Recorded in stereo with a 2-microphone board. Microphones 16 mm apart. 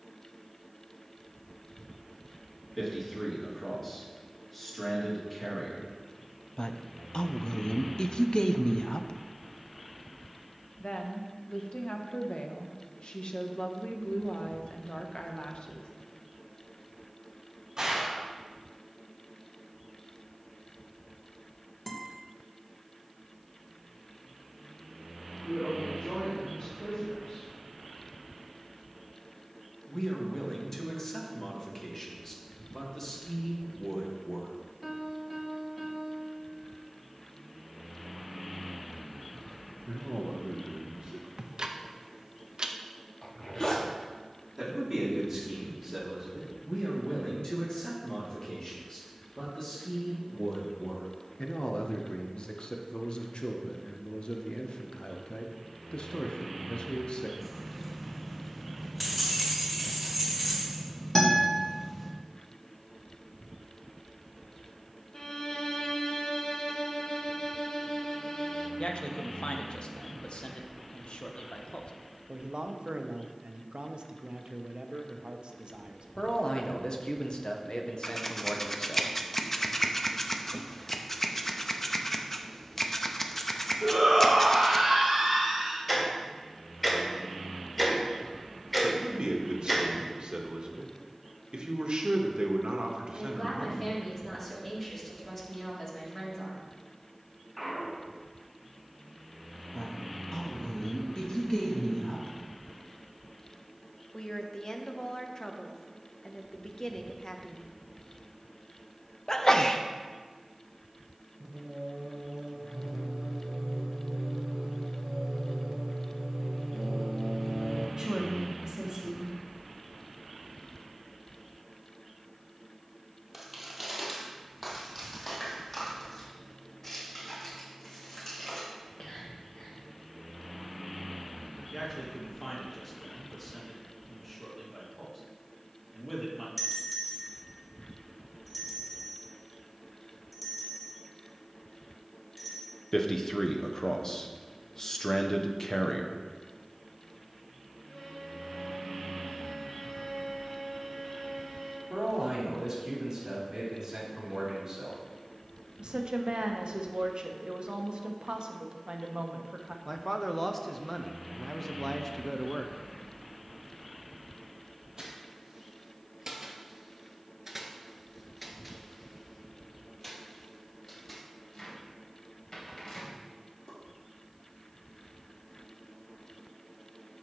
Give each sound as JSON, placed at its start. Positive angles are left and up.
{"t": 2.8, "sound": "a man speaking", "side_deg": 10, "distance_m": 2.5}
{"t": 6.6, "sound": "a woman speaking", "side_deg": 55, "distance_m": 0.5}
{"t": 10.8, "sound": "a woman speaking", "side_deg": 85, "distance_m": 0.9}
{"t": 17.8, "sound": "a gunshot", "side_deg": -40, "distance_m": 1.9}
{"t": 21.9, "sound": "a guitar", "side_deg": 10, "distance_m": 1.2}
{"t": 25.4, "sound": "a woman speaking", "side_deg": 55, "distance_m": 3.5}
{"t": 29.9, "sound": "a man speaking", "side_deg": 25, "distance_m": 1.6}
{"t": 34.8, "sound": "a piano", "side_deg": 10, "distance_m": 1.5}
{"t": 39.9, "sound": "a man speaking", "side_deg": -45, "distance_m": 1.0}
{"t": 41.4, "sound": "ticking", "side_deg": -45, "distance_m": 0.7}
{"t": 43.2, "sound": "a zipper", "side_deg": 35, "distance_m": 1.2}
{"t": 44.6, "sound": "a man speaking", "side_deg": -5, "distance_m": 4.0}
{"t": 46.6, "sound": "a man speaking", "side_deg": 40, "distance_m": 1.8}
{"t": 51.4, "sound": "a man speaking", "side_deg": 70, "distance_m": 0.8}
{"t": 57.4, "sound": "keys jangling", "side_deg": 5, "distance_m": 3.0}
{"t": 61.1, "sound": "a guitar", "side_deg": 20, "distance_m": 1.5}
{"t": 65.1, "sound": "a violin", "side_deg": 35, "distance_m": 0.7}
{"t": 68.8, "sound": "a man speaking", "side_deg": 85, "distance_m": 0.8}
{"t": 72.3, "sound": "a man speaking", "side_deg": -75, "distance_m": 0.8}
{"t": 76.2, "sound": "a man speaking", "side_deg": 55, "distance_m": 1.0}
{"t": 78.0, "sound": "scissors", "side_deg": 20, "distance_m": 0.6}
{"t": 83.8, "sound": "a shout", "side_deg": -40, "distance_m": 1.2}
{"t": 85.9, "sound": "ticking", "side_deg": 10, "distance_m": 1.9}
{"t": 88.8, "sound": "a man speaking", "side_deg": -65, "distance_m": 1.1}
{"t": 93.1, "sound": "a woman speaking", "side_deg": 15, "distance_m": 3.0}
{"t": 97.6, "sound": "a clunk", "side_deg": 15, "distance_m": 1.9}
{"t": 99.7, "sound": "a woman speaking", "side_deg": 45, "distance_m": 1.3}
{"t": 104.1, "sound": "a woman speaking", "side_deg": 35, "distance_m": 0.9}
{"t": 109.3, "sound": "a sneeze", "side_deg": 35, "distance_m": 0.8}
{"t": 111.4, "sound": "singing", "side_deg": -35, "distance_m": 1.1}
{"t": 118.0, "sound": "a woman speaking", "side_deg": -30, "distance_m": 1.1}
{"t": 123.3, "sound": "footsteps", "side_deg": -10, "distance_m": 1.9}
{"t": 128.7, "sound": "whispering", "side_deg": 65, "distance_m": 1.2}
{"t": 131.7, "sound": "a man speaking", "side_deg": 10, "distance_m": 2.0}
{"t": 136.6, "sound": "a doorbell", "side_deg": 5, "distance_m": 2.5}
{"t": 142.9, "sound": "a man speaking", "side_deg": 30, "distance_m": 0.8}
{"t": 147.9, "sound": "a violin", "side_deg": 25, "distance_m": 1.1}
{"t": 151.9, "sound": "a man speaking", "side_deg": -30, "distance_m": 3.0}
{"t": 155.8, "sound": "a woman speaking", "side_deg": -65, "distance_m": 0.9}
{"t": 159.8, "sound": "a man speaking", "side_deg": 10, "distance_m": 0.5}
{"t": 165.0, "sound": "footsteps", "side_deg": -30, "distance_m": 2.5}
{"t": 171.5, "sound": "a cupboard door", "side_deg": 40, "distance_m": 2.5}
{"t": 173.7, "sound": "a pop", "side_deg": 65, "distance_m": 3.5}